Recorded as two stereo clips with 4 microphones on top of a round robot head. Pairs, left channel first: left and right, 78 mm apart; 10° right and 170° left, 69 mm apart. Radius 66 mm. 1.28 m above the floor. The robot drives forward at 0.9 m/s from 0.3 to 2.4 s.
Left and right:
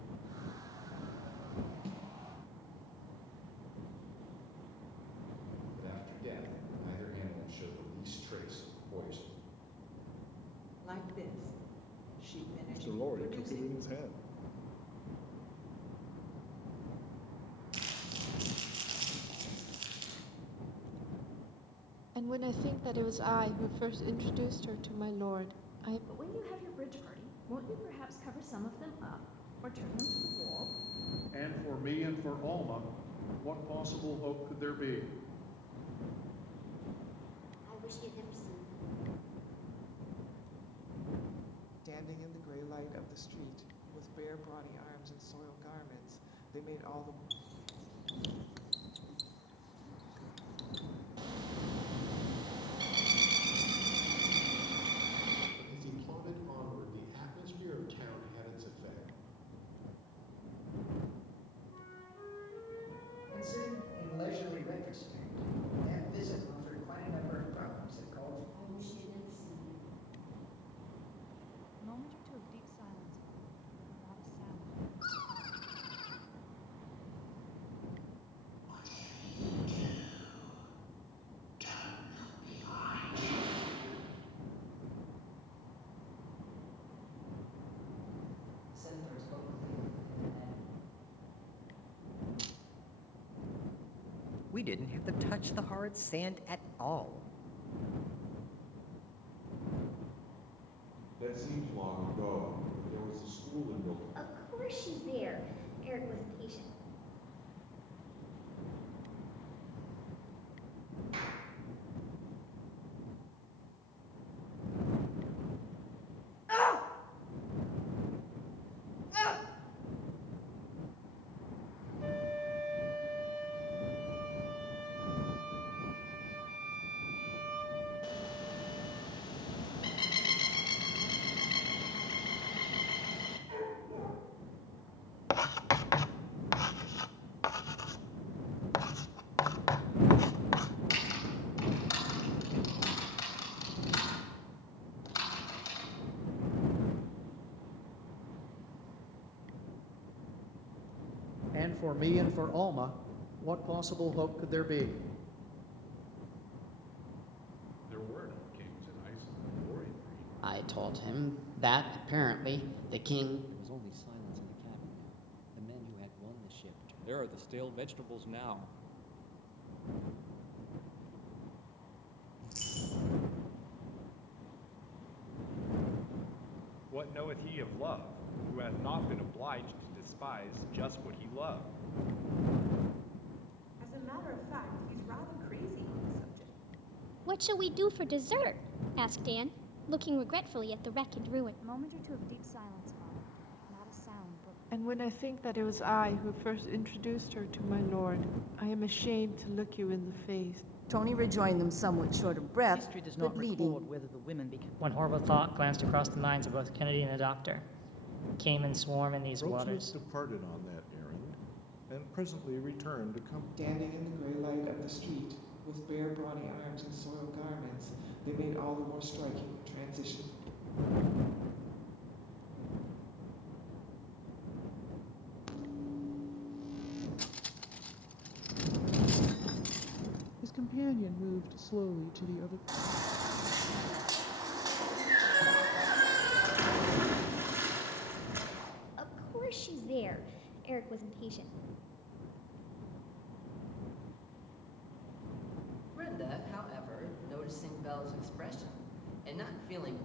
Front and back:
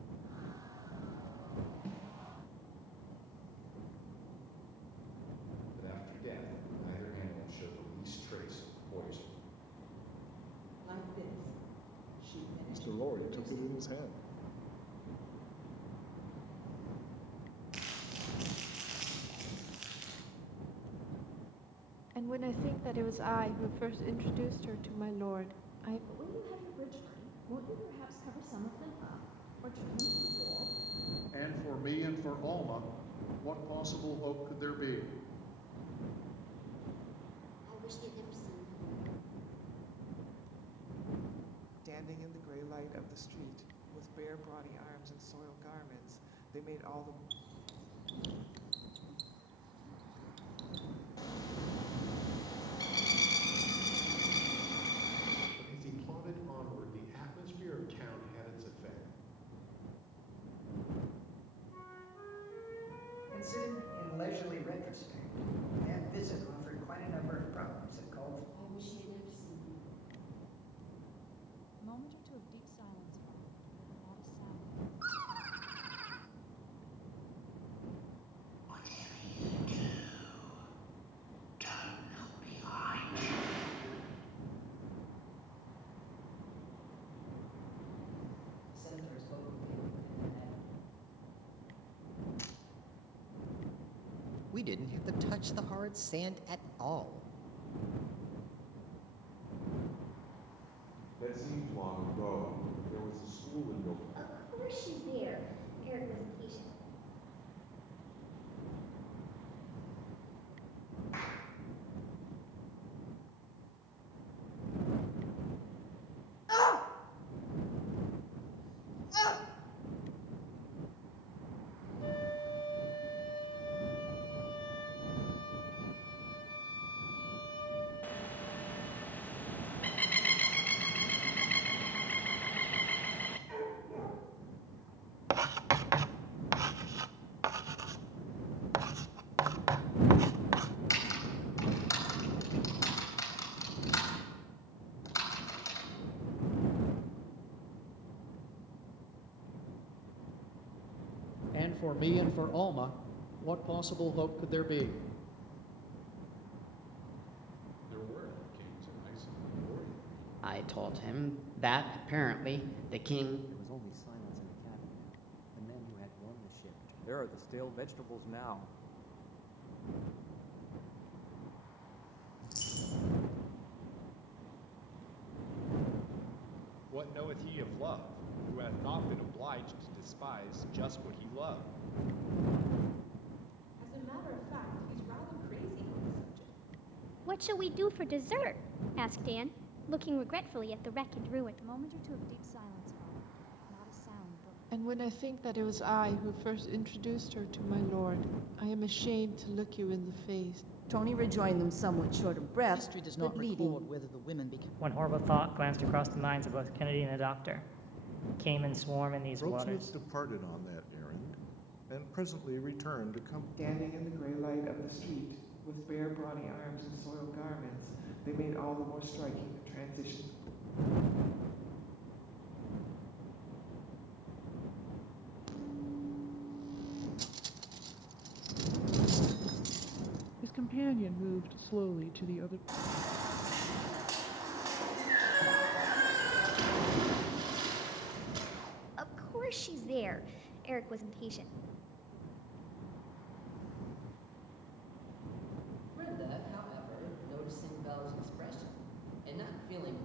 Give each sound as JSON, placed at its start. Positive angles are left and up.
{"t": 1.9, "sound": "a snare drum", "azimuth_deg": -85, "distance_m": 6.0}
{"t": 5.8, "sound": "a man speaking", "azimuth_deg": -50, "distance_m": 6.0}
{"t": 10.8, "sound": "a woman speaking", "azimuth_deg": 170, "distance_m": 5.5}
{"t": 12.7, "sound": "a man speaking", "azimuth_deg": 20, "distance_m": 1.5}
{"t": 17.7, "sound": "crumpling", "azimuth_deg": -105, "distance_m": 4.5}
{"t": 22.1, "sound": "a woman speaking", "azimuth_deg": -115, "distance_m": 0.8}
{"t": 26.1, "sound": "a woman speaking", "azimuth_deg": 180, "distance_m": 2.5}
{"t": 29.7, "sound": "a chime", "azimuth_deg": 25, "distance_m": 2.5}
{"t": 31.3, "sound": "a man speaking", "azimuth_deg": 25, "distance_m": 3.0}
{"t": 37.6, "sound": "a woman speaking", "azimuth_deg": 150, "distance_m": 5.5}
{"t": 41.9, "sound": "a woman speaking", "azimuth_deg": 130, "distance_m": 2.0}
{"t": 47.3, "sound": "a squeak", "azimuth_deg": -175, "distance_m": 0.8}
{"t": 51.2, "sound": "a bird", "azimuth_deg": -50, "distance_m": 2.5}
{"t": 55.6, "sound": "a man speaking", "azimuth_deg": -105, "distance_m": 5.5}
{"t": 61.7, "sound": "a flute", "azimuth_deg": 45, "distance_m": 7.5}
{"t": 63.3, "sound": "a man speaking", "azimuth_deg": 50, "distance_m": 8.5}
{"t": 68.5, "sound": "a woman speaking", "azimuth_deg": -25, "distance_m": 8.5}
{"t": 71.8, "sound": "a woman speaking", "azimuth_deg": 10, "distance_m": 1.2}
{"t": 75.0, "sound": "laughter", "azimuth_deg": 105, "distance_m": 1.2}
{"t": 78.7, "sound": "whispering", "azimuth_deg": 60, "distance_m": 3.5}
{"t": 83.1, "sound": "a whoosh", "azimuth_deg": -100, "distance_m": 3.0}
{"t": 88.7, "sound": "a man speaking", "azimuth_deg": -40, "distance_m": 8.5}
{"t": 92.4, "sound": "a camera shutter", "azimuth_deg": -70, "distance_m": 0.9}
{"t": 94.5, "sound": "a man speaking", "azimuth_deg": 160, "distance_m": 0.8}
{"t": 101.2, "sound": "a man speaking", "azimuth_deg": -60, "distance_m": 3.5}
{"t": 104.2, "sound": "a woman speaking", "azimuth_deg": 180, "distance_m": 4.5}
{"t": 111.1, "sound": "a clap", "azimuth_deg": -70, "distance_m": 8.5}
{"t": 116.5, "sound": "a shout", "azimuth_deg": 15, "distance_m": 1.0}
{"t": 122.0, "sound": "a flute", "azimuth_deg": -5, "distance_m": 4.0}
{"t": 128.0, "sound": "a bird", "azimuth_deg": 55, "distance_m": 2.5}
{"t": 133.5, "sound": "a dog barking", "azimuth_deg": -100, "distance_m": 10.0}
{"t": 135.3, "sound": "writing", "azimuth_deg": 135, "distance_m": 0.6}
{"t": 140.9, "sound": "typing on a keyboard", "azimuth_deg": 35, "distance_m": 6.0}
{"t": 151.5, "sound": "a man speaking", "azimuth_deg": -35, "distance_m": 0.9}
{"t": 154.8, "sound": "a thud", "azimuth_deg": 135, "distance_m": 3.5}
{"t": 157.9, "sound": "a man speaking", "azimuth_deg": 155, "distance_m": 4.0}
{"t": 160.4, "sound": "a man speaking", "azimuth_deg": -110, "distance_m": 1.4}
{"t": 163.5, "sound": "a man speaking", "azimuth_deg": -65, "distance_m": 1.1}
{"t": 167.0, "sound": "a man speaking", "azimuth_deg": -70, "distance_m": 0.6}
{"t": 172.4, "sound": "a dropped coin", "azimuth_deg": 5, "distance_m": 5.5}
{"t": 176.9, "sound": "a man speaking", "azimuth_deg": 155, "distance_m": 1.9}
{"t": 183.8, "sound": "a woman speaking", "azimuth_deg": -150, "distance_m": 5.0}
{"t": 187.3, "sound": "a woman speaking", "azimuth_deg": -115, "distance_m": 0.5}
{"t": 191.6, "sound": "a woman speaking", "azimuth_deg": -145, "distance_m": 0.8}
{"t": 194.7, "sound": "a woman speaking", "azimuth_deg": 155, "distance_m": 0.8}
{"t": 200.9, "sound": "a woman speaking", "azimuth_deg": -140, "distance_m": 1.0}
{"t": 202.7, "sound": "a man speaking", "azimuth_deg": 10, "distance_m": 0.6}
{"t": 204.8, "sound": "a man speaking", "azimuth_deg": -120, "distance_m": 0.9}
{"t": 209.4, "sound": "a man speaking", "azimuth_deg": 35, "distance_m": 1.4}
{"t": 213.6, "sound": "a woman speaking", "azimuth_deg": -75, "distance_m": 3.0}
{"t": 220.4, "sound": "a cupboard door", "azimuth_deg": -70, "distance_m": 0.9}
{"t": 225.5, "sound": "a microwave", "azimuth_deg": 170, "distance_m": 2.5}
{"t": 227.2, "sound": "cutlery clinking", "azimuth_deg": 160, "distance_m": 0.9}
{"t": 230.4, "sound": "a woman speaking", "azimuth_deg": 55, "distance_m": 0.6}
{"t": 232.7, "sound": "a baby crying", "azimuth_deg": -130, "distance_m": 3.5}
{"t": 236.4, "sound": "a splash", "azimuth_deg": -150, "distance_m": 6.0}
{"t": 239.0, "sound": "a woman speaking", "azimuth_deg": 80, "distance_m": 1.6}
{"t": 245.9, "sound": "a woman speaking", "azimuth_deg": 180, "distance_m": 5.0}